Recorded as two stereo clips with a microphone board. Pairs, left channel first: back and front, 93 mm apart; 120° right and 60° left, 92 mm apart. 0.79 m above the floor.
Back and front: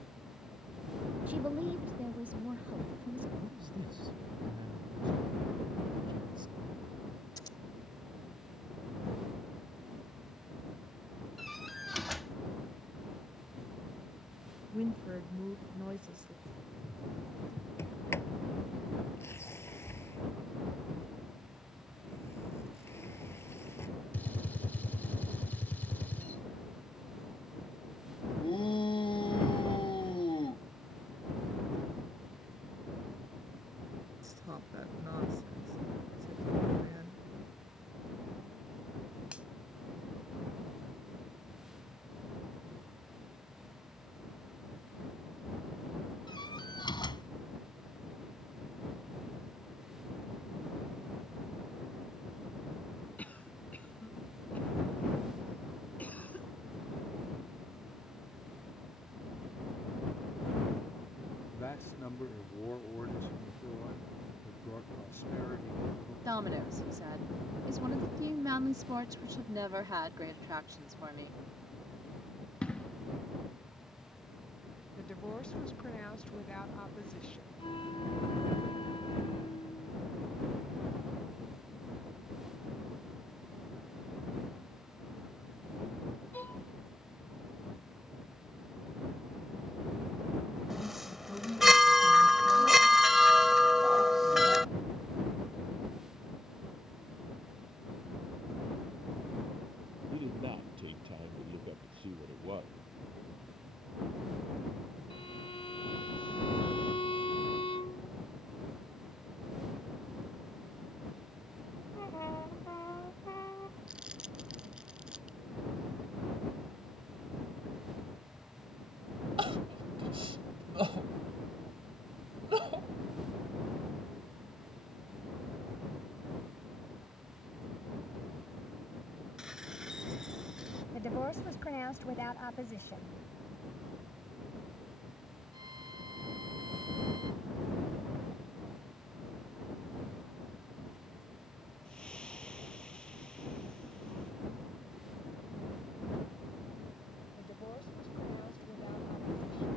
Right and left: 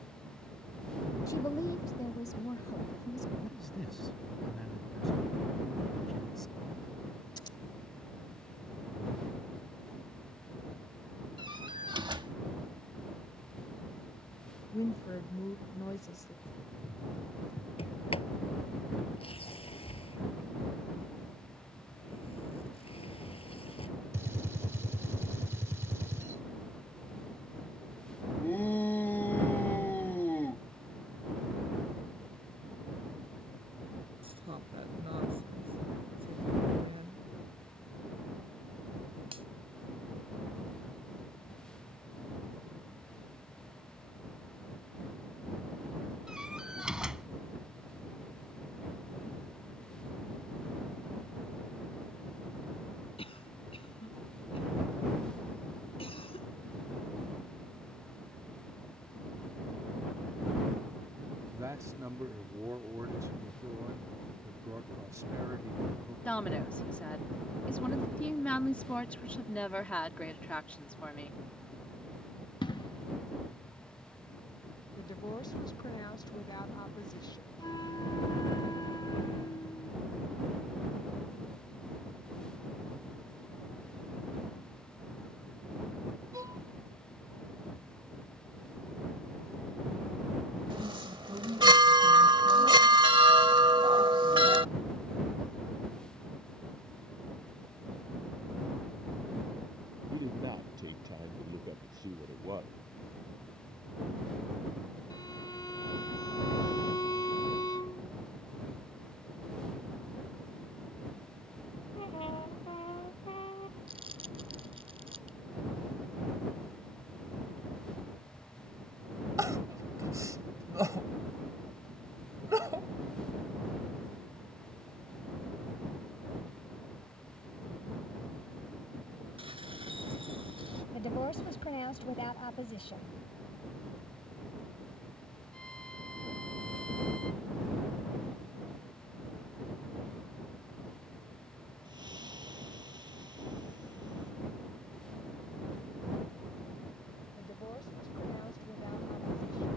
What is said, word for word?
She believed there was more hope in this world. Yes, and that's all. Winfred moved noiselessly. Ooh. Stop that nonsense, said the old man. Vast number of war orders from the Horde have brought prosperity to Copenhagen. Dominoes, he said, is one of the few manly sports which have never had great attractions for me. The divorce was pronounced without opposition. We did not take time to look up and see what it was. The divorce was pronounced without opposition. The divorce was pronounced without opposition.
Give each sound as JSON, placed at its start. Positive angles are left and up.
{"t": 1.3, "sound": "a woman speaking", "azimuth_deg": -75}
{"t": 3.4, "sound": "a man speaking", "azimuth_deg": -30}
{"t": 7.4, "sound": "scissors", "azimuth_deg": -150}
{"t": 11.4, "sound": "a door slam", "azimuth_deg": 90}
{"t": 14.7, "sound": "a woman speaking", "azimuth_deg": -75}
{"t": 16.4, "sound": "running footsteps", "azimuth_deg": -55}
{"t": 17.8, "sound": "a sliding door", "azimuth_deg": -120}
{"t": 24.1, "sound": "a gunshot", "azimuth_deg": 115}
{"t": 28.4, "sound": "a shout", "azimuth_deg": 175}
{"t": 34.2, "sound": "a woman speaking", "azimuth_deg": 50}
{"t": 39.3, "sound": "a finger snap", "azimuth_deg": 75}
{"t": 46.3, "sound": "a door slam", "azimuth_deg": 145}
{"t": 53.2, "sound": "a cough", "azimuth_deg": -105}
{"t": 61.5, "sound": "a man speaking", "azimuth_deg": 115}
{"t": 66.2, "sound": "a woman speaking", "azimuth_deg": -45}
{"t": 72.6, "sound": "an explosion", "azimuth_deg": -105}
{"t": 75.0, "sound": "a woman speaking", "azimuth_deg": -105}
{"t": 77.6, "sound": "a flute", "azimuth_deg": -165}
{"t": 86.3, "sound": "a violin", "azimuth_deg": 110}
{"t": 90.7, "sound": "a chime", "azimuth_deg": 85}
{"t": 100.1, "sound": "a man speaking", "azimuth_deg": 15}
{"t": 105.1, "sound": "a violin", "azimuth_deg": -165}
{"t": 112.0, "sound": "a trumpet", "azimuth_deg": -120}
{"t": 113.9, "sound": "crumpling", "azimuth_deg": 80}
{"t": 119.4, "sound": "crying", "azimuth_deg": 5}
{"t": 129.4, "sound": "dishes clattering", "azimuth_deg": 80}
{"t": 130.9, "sound": "a woman speaking", "azimuth_deg": -120}
{"t": 135.5, "sound": "a violin", "azimuth_deg": -40}
{"t": 141.8, "sound": "a splash", "azimuth_deg": 100}
{"t": 147.4, "sound": "a woman speaking", "azimuth_deg": -160}